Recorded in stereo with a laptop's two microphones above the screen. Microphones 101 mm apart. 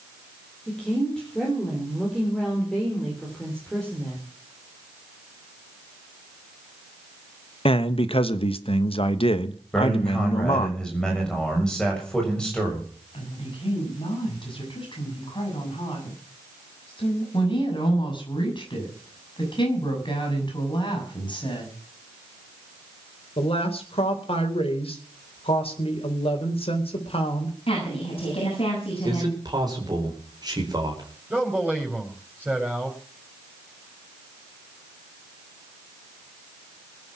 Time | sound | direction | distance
0.7 | a woman speaking | 10° left (ahead or behind) | 4.5 m
7.7 | a man speaking | 65° left (ahead or behind) | 1.3 m
9.7 | a man speaking | 10° left (ahead or behind) | 6.5 m
13.1 | a woman speaking | 55° left (ahead or behind) | 8 m
17.3 | a woman speaking | 55° left (ahead or behind) | 6.5 m
23.4 | a woman speaking | 70° left (ahead or behind) | 4 m
27.7 | a woman speaking | 70° left (ahead or behind) | 9 m
29.0 | a man speaking | 40° right (ahead or behind) | 4.5 m
31.3 | a man speaking | 15° right (ahead or behind) | 4.5 m